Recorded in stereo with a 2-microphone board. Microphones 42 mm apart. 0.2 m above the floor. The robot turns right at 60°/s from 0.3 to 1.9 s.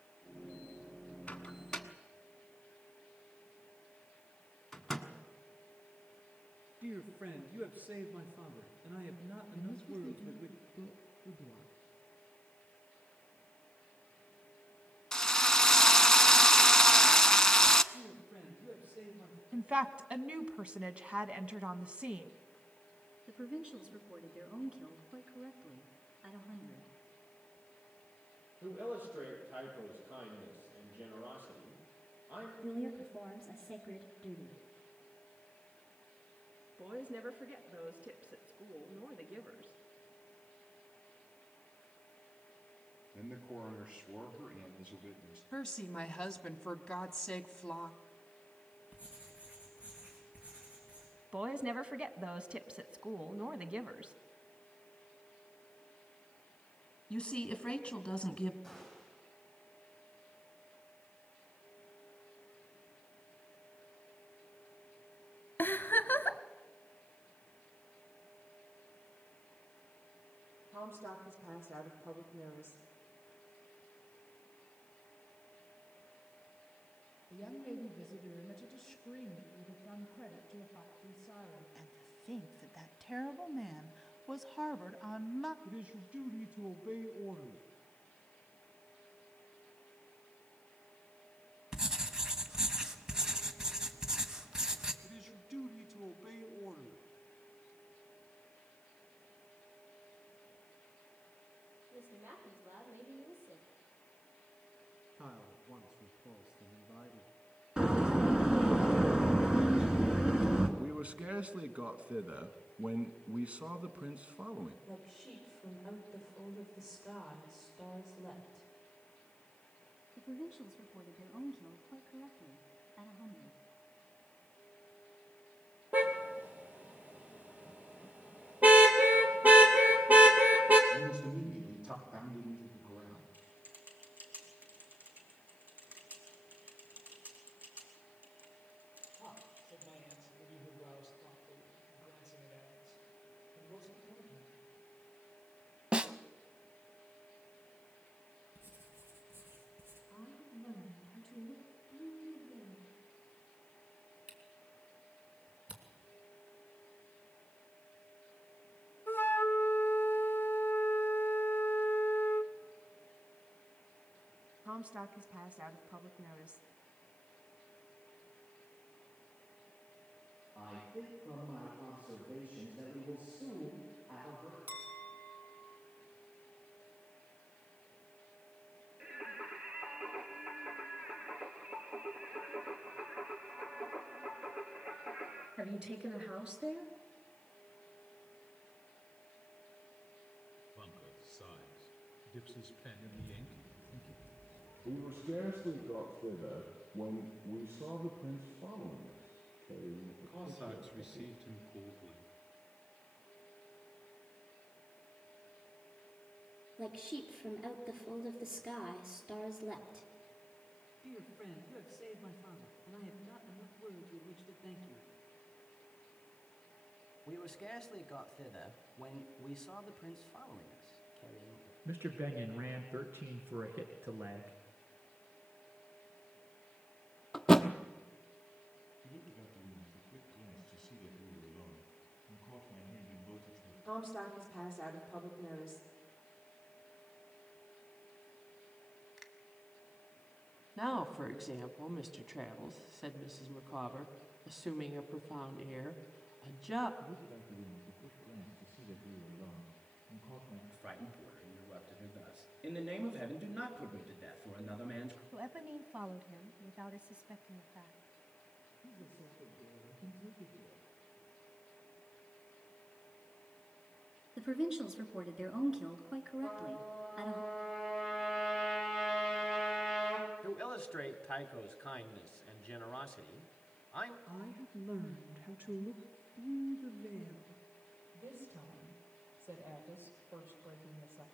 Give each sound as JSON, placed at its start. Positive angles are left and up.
{"t": 1.3, "sound": "a microwave", "side_deg": 35, "distance_m": 1.5}
{"t": 6.8, "sound": "a man speaking", "side_deg": -45, "distance_m": 3.0}
{"t": 9.5, "sound": "a woman speaking", "side_deg": 20, "distance_m": 2.5}
{"t": 15.1, "sound": "a drill", "side_deg": 15, "distance_m": 0.6}
{"t": 17.9, "sound": "a man speaking", "side_deg": -35, "distance_m": 7.5}
{"t": 19.5, "sound": "a woman speaking", "side_deg": -25, "distance_m": 1.2}
{"t": 23.3, "sound": "a woman speaking", "side_deg": -20, "distance_m": 3.0}
{"t": 28.6, "sound": "a man speaking", "side_deg": -40, "distance_m": 7.5}
{"t": 32.6, "sound": "a woman speaking", "side_deg": -10, "distance_m": 2.0}
{"t": 36.8, "sound": "a woman speaking", "side_deg": -35, "distance_m": 3.0}
{"t": 43.1, "sound": "a man speaking", "side_deg": -20, "distance_m": 4.0}
{"t": 45.5, "sound": "a woman speaking", "side_deg": 15, "distance_m": 1.0}
{"t": 48.9, "sound": "writing", "side_deg": -30, "distance_m": 5.0}
{"t": 51.3, "sound": "a woman speaking", "side_deg": -25, "distance_m": 1.4}
{"t": 57.1, "sound": "a woman speaking", "side_deg": 20, "distance_m": 2.0}
{"t": 58.6, "sound": "a gunshot", "side_deg": 0, "distance_m": 10.0}
{"t": 65.6, "sound": "a giggle", "side_deg": 55, "distance_m": 1.0}
{"t": 70.7, "sound": "a woman speaking", "side_deg": -75, "distance_m": 6.0}
{"t": 77.3, "sound": "a woman speaking", "side_deg": 0, "distance_m": 3.5}
{"t": 81.8, "sound": "a woman speaking", "side_deg": 0, "distance_m": 1.0}
{"t": 85.7, "sound": "a man speaking", "side_deg": -30, "distance_m": 1.3}
{"t": 91.7, "sound": "writing", "side_deg": -15, "distance_m": 1.3}
{"t": 95.0, "sound": "a man speaking", "side_deg": -5, "distance_m": 1.5}
{"t": 101.9, "sound": "a woman speaking", "side_deg": -65, "distance_m": 8.5}
{"t": 105.2, "sound": "a man speaking", "side_deg": -20, "distance_m": 1.8}
{"t": 107.8, "sound": "a door slam", "side_deg": -15, "distance_m": 2.0}
{"t": 110.8, "sound": "a man speaking", "side_deg": -30, "distance_m": 1.5}
{"t": 114.9, "sound": "a woman speaking", "side_deg": -10, "distance_m": 9.5}
{"t": 120.2, "sound": "a woman speaking", "side_deg": -10, "distance_m": 1.5}
{"t": 125.9, "sound": "a car horn", "side_deg": -40, "distance_m": 3.0}
{"t": 130.9, "sound": "a man speaking", "side_deg": -20, "distance_m": 7.5}
{"t": 133.3, "sound": "typing on a keyboard", "side_deg": -45, "distance_m": 3.0}
{"t": 139.2, "sound": "a man speaking", "side_deg": -10, "distance_m": 6.5}
{"t": 145.9, "sound": "a snare drum", "side_deg": -25, "distance_m": 0.7}
{"t": 148.6, "sound": "writing", "side_deg": -65, "distance_m": 3.5}
{"t": 150.1, "sound": "a woman speaking", "side_deg": 5, "distance_m": 7.5}
{"t": 154.3, "sound": "a camera shutter", "side_deg": -25, "distance_m": 2.5}
{"t": 159.1, "sound": "a flute", "side_deg": 55, "distance_m": 0.7}
{"t": 164.7, "sound": "a woman speaking", "side_deg": -30, "distance_m": 1.5}
{"t": 170.6, "sound": "a man speaking", "side_deg": -35, "distance_m": 10.0}
{"t": 174.7, "sound": "a clink", "side_deg": -50, "distance_m": 4.0}
{"t": 179.0, "sound": "singing", "side_deg": -30, "distance_m": 3.0}
{"t": 185.6, "sound": "a woman speaking", "side_deg": -20, "distance_m": 4.0}
{"t": 190.8, "sound": "a man speaking", "side_deg": 0, "distance_m": 3.0}
{"t": 193.1, "sound": "a child speaking", "side_deg": -50, "distance_m": 3.5}
{"t": 194.8, "sound": "a man speaking", "side_deg": -75, "distance_m": 4.5}
{"t": 200.3, "sound": "a man speaking", "side_deg": -15, "distance_m": 4.0}
{"t": 206.8, "sound": "a woman speaking", "side_deg": -10, "distance_m": 4.0}
{"t": 211.0, "sound": "a man speaking", "side_deg": 0, "distance_m": 2.5}
{"t": 217.3, "sound": "a man speaking", "side_deg": 15, "distance_m": 1.5}
{"t": 221.8, "sound": "a man speaking", "side_deg": -65, "distance_m": 2.5}
{"t": 227.3, "sound": "a thud", "side_deg": 10, "distance_m": 1.0}
{"t": 229.0, "sound": "a man speaking", "side_deg": 5, "distance_m": 5.5}
{"t": 233.8, "sound": "a woman speaking", "side_deg": -10, "distance_m": 5.5}
{"t": 239.2, "sound": "a finger snap", "side_deg": 0, "distance_m": 1.3}
{"t": 240.8, "sound": "a woman speaking", "side_deg": 0, "distance_m": 1.5}
{"t": 247.0, "sound": "a man speaking", "side_deg": -60, "distance_m": 5.0}
{"t": 250.7, "sound": "a man speaking", "side_deg": -20, "distance_m": 4.0}
{"t": 255.3, "sound": "a woman speaking", "side_deg": -30, "distance_m": 1.1}
{"t": 258.8, "sound": "a man speaking", "side_deg": -65, "distance_m": 6.0}
{"t": 264.4, "sound": "a woman speaking", "side_deg": -15, "distance_m": 2.5}
{"t": 266.4, "sound": "a trumpet", "side_deg": -5, "distance_m": 8.0}
{"t": 270.4, "sound": "a man speaking", "side_deg": 15, "distance_m": 1.3}
{"t": 274.3, "sound": "a woman speaking", "side_deg": -40, "distance_m": 3.5}
{"t": 278.1, "sound": "a woman speaking", "side_deg": -65, "distance_m": 7.0}